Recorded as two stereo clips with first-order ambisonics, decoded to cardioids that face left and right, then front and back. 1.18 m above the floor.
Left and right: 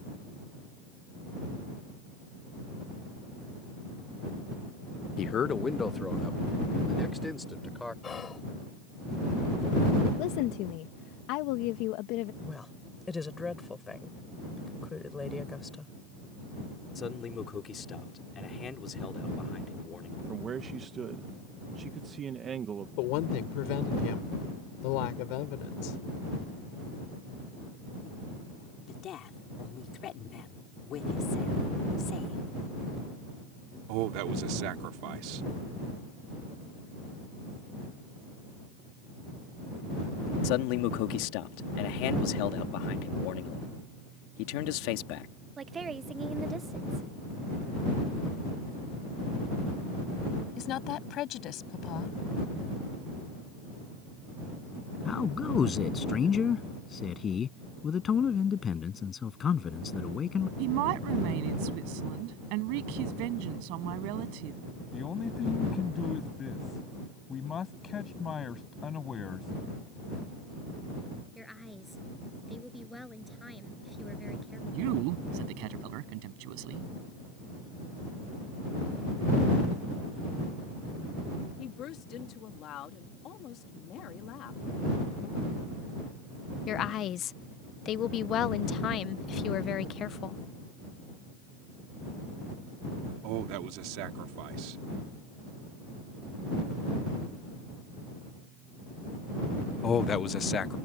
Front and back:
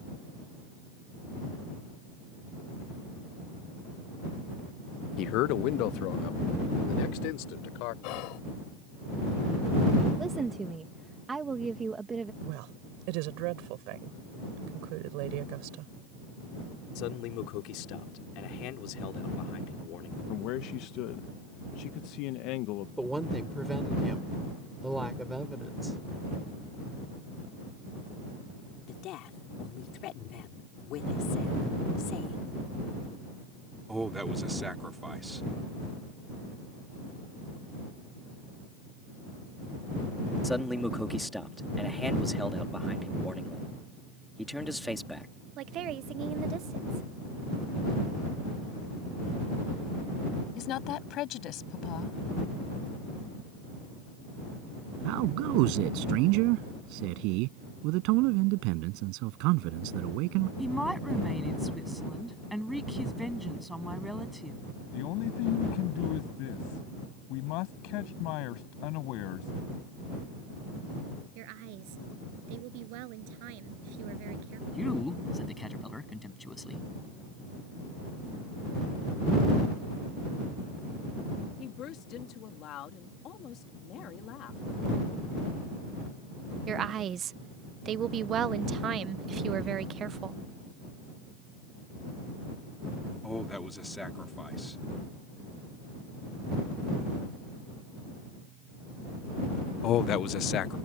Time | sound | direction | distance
5.2 | a man speaking | 45° left | ?
8.0 | whispering | 20° left | ?
10.2 | a woman speaking | 105° left | ?
12.4 | a woman speaking | 170° left | ?
16.9 | a man speaking | 25° left | ?
20.3 | a man speaking | 25° right | ?
23.0 | a woman speaking | 95° left | ?
28.9 | a woman speaking | 40° left | ?
33.9 | a man speaking | 100° right | ?
40.4 | a man speaking | 90° left | ?
45.6 | a woman speaking | 155° right | ?
50.6 | a woman speaking | 45° left | ?
55.0 | a man speaking | 155° left | ?
60.6 | a woman speaking | 90° right | ?
64.9 | a man speaking | 25° left | ?
71.3 | a woman speaking | 175° left | ?
74.7 | a man speaking | 85° right | ?
81.6 | a woman speaking | 45° left | ?
86.7 | a woman speaking | 130° left | ?
93.2 | a man speaking | 85° right | ?
99.8 | a man speaking | 35° left | ?